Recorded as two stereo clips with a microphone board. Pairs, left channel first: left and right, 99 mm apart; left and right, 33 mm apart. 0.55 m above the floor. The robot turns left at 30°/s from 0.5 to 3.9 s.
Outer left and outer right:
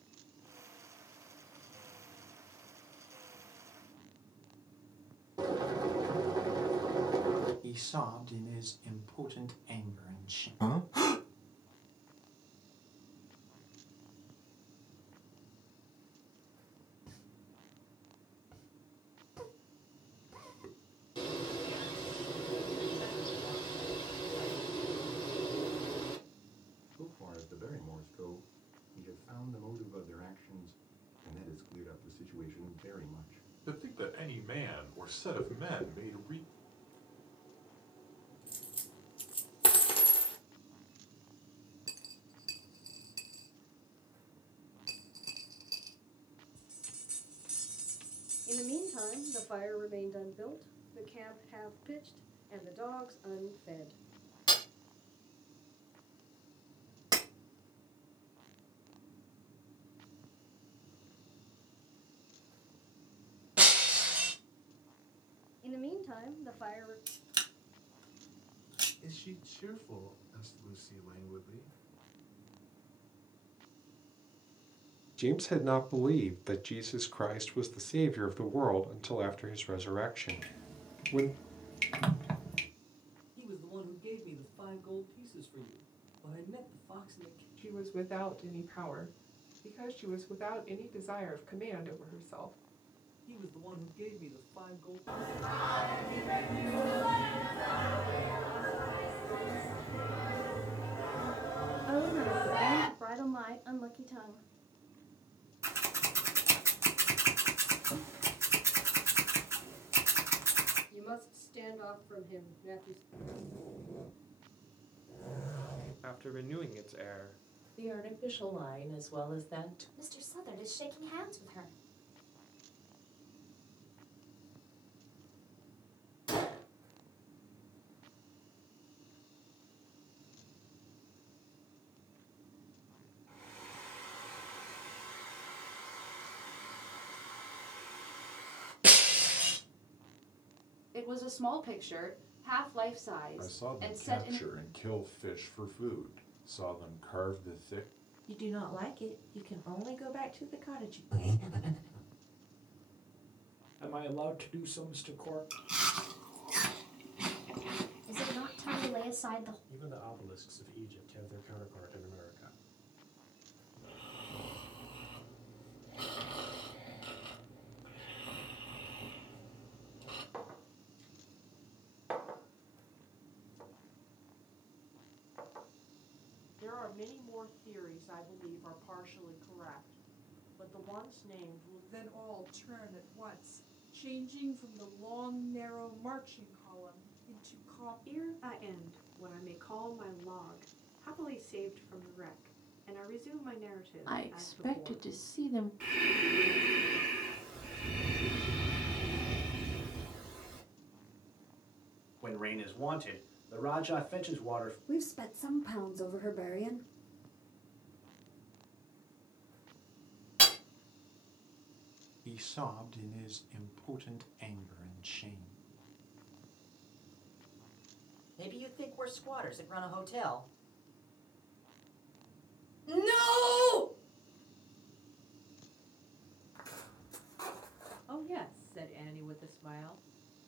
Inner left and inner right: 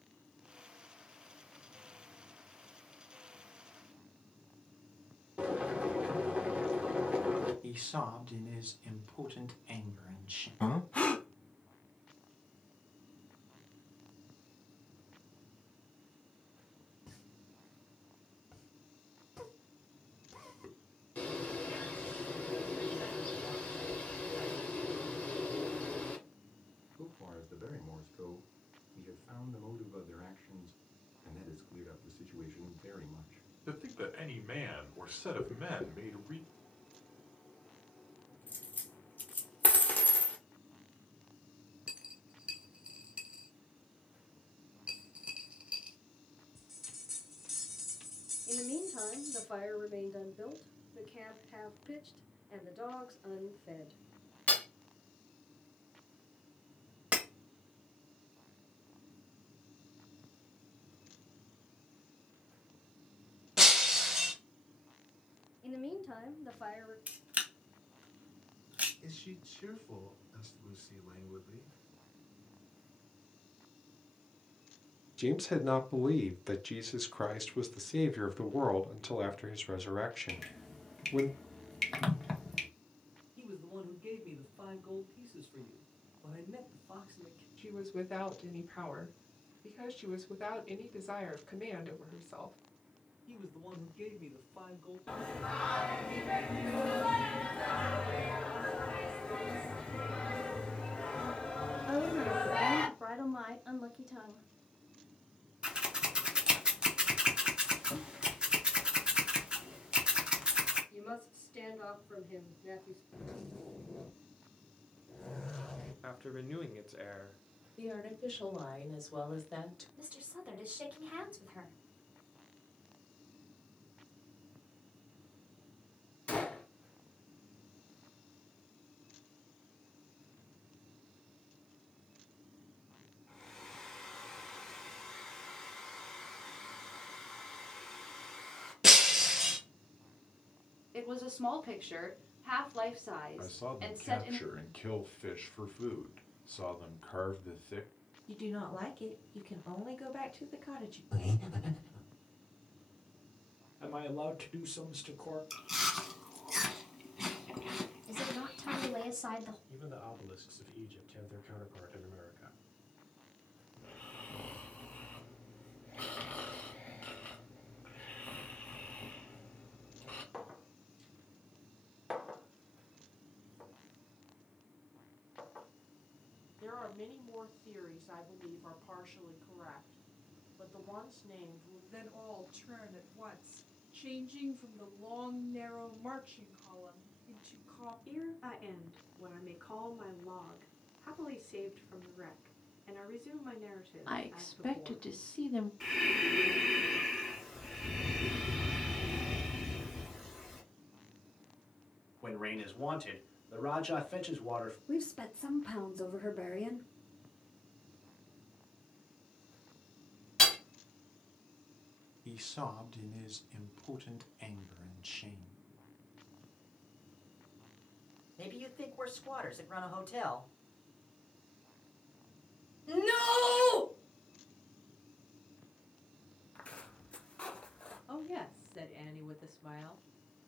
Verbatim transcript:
He sobbed in his impotent anger and shame. Huh? So far as the Barrymores go, we have found the motive of their actions, and that has cleared up the situation very much. To think that any man or set of men made re- In the meantime, the fire remained unbuilt, the camp half-pitched, and the dogs unfed. In the meantime, the fire... Is she cheerful? Asked Lucy languidly. James had not believed that Jesus Christ was the Savior of the world until after his resurrection. When he was the one who gave me the five gold pieces for you. When I met the fox in the kitchen, she was without any power, because she was without any desire of command over herself. He was the one who gave me the five gold pieces. Oh no, and bridle my unlucky tongue. You must stand off from him, Matthew. After renewing its air, the artificial line as well as that. Mister Southard is shaking hands with her. It was a small picture, half life-size. I saw them and capture and kill fish for food. Saw them carve the thick. You do not like it, you can only go back to the cottage. Am I allowed to do so, Mister Corp? Is it not time to lay aside the... Even the obelisks of Egypt have their counterpart in America. There are many more theories I believe are partially correct, but the ones named will then all turn at once, changing from the long, narrow marching column into cop. Here I end what I may call my log, happily saved from the wreck, and I resume my narrative. I expected to see them. When rain is wanted, the Rajah fetches water. We've spent some pounds over herbarium. He sobbed in his impotent anger and shame. Maybe you think we're squatters that run a hotel. No! Oh yes, said Annie with a smile.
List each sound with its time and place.
5.4 s boiling: 40° right (ahead or behind), 0.9 m
7.6 s a man speaking: 45° right (ahead or behind), 1.2 m
10.6 s breathing: 40° left (ahead or behind), 0.6 m
17.1 s a pop: 10° right (ahead or behind), 1.0 m
21.1 s a bird: 55° left (ahead or behind), 1.9 m
27.0 s a man speaking: 15° right (ahead or behind), 2 m
33.7 s a man speaking: 50° right (ahead or behind), 1.3 m
35.4 s a dropped coin: 65° left (ahead or behind), 1.0 m
41.9 s a dropped coin: 40° right (ahead or behind), 0.7 m
46.5 s a bell: 10° right (ahead or behind), 0.5 m
48.5 s a woman speaking: 5° right (ahead or behind), 0.8 m
54.5 s hammering: 45° left (ahead or behind), 1.0 m
57.1 s breaking glass: 45° right (ahead or behind), 1.2 m
63.6 s breaking glass: 15° right (ahead or behind), 0.8 m
65.6 s a woman speaking: 10° left (ahead or behind), 0.7 m
67.1 s a camera shutter: 45° right (ahead or behind), 0.7 m
69.0 s a man speaking: 20° left (ahead or behind), 2 m
75.2 s a man speaking: 5° left (ahead or behind), 0.7 m
80.3 s dripping: 5° left (ahead or behind), 0.9 m
83.4 s a man speaking: 50° right (ahead or behind), 1.4 m
87.6 s a woman speaking: 10° left (ahead or behind), 1.3 m
93.3 s a man speaking: 20° right (ahead or behind), 1.3 m
95.1 s singing: 25° left (ahead or behind), 1.7 m
101.9 s a woman speaking: 15° right (ahead or behind), 0.8 m
105.6 s scissors: 25° right (ahead or behind), 0.8 m
110.9 s a woman speaking: 50° left (ahead or behind), 2.5 m
113.1 s a zipper: 25° left (ahead or behind), 1.4 m
116.0 s a man speaking: 5° left (ahead or behind), 0.7 m
117.8 s a woman speaking: 10° left (ahead or behind), 2 m
120.0 s a woman speaking: 40° right (ahead or behind), 1.5 m
126.3 s a gunshot: 55° left (ahead or behind), 1.8 m
133.3 s a hair dryer: 15° left (ahead or behind), 1.7 m
138.8 s breaking glass: 15° right (ahead or behind), 0.7 m
140.9 s a woman speaking: 35° right (ahead or behind), 1.3 m
143.4 s a man speaking: 50° left (ahead or behind), 1.0 m
148.3 s a woman speaking: 5° left (ahead or behind), 0.9 m
151.1 s breathing: 15° left (ahead or behind), 1.9 m
153.8 s a man speaking: 15° right (ahead or behind), 1.1 m
155.5 s chewing: 10° right (ahead or behind), 0.8 m
158.1 s a woman speaking: 15° right (ahead or behind), 1.6 m
159.7 s a man speaking: 45° right (ahead or behind), 1.5 m
163.8 s snoring: 55° left (ahead or behind), 1.0 m
170.3 s a clink: 10° right (ahead or behind), 0.7 m
176.6 s a woman speaking: 15° left (ahead or behind), 0.9 m
181.9 s a woman speaking: 35° right (ahead or behind), 1.4 m
188.1 s a woman speaking: centre (ahead or behind), 2.5 m
194.1 s a woman speaking: 35° left (ahead or behind), 0.8 m
195.8 s breathing: 10° right (ahead or behind), 2 m
202.2 s a man speaking: 15° left (ahead or behind), 1.5 m
204.9 s a woman speaking: 35° left (ahead or behind), 1.1 m
210.4 s hammering: 10° left (ahead or behind), 2 m
212.2 s a man speaking: 10° right (ahead or behind), 0.8 m
218.4 s a man speaking: 55° left (ahead or behind), 1.2 m
222.9 s a shout: 45° left (ahead or behind), 1.5 m
226.6 s footsteps: 40° left (ahead or behind), 0.6 m; by 228.0 s 35° left (ahead or behind), 1.2 m
228.1 s a woman speaking: 15° right (ahead or behind), 0.6 m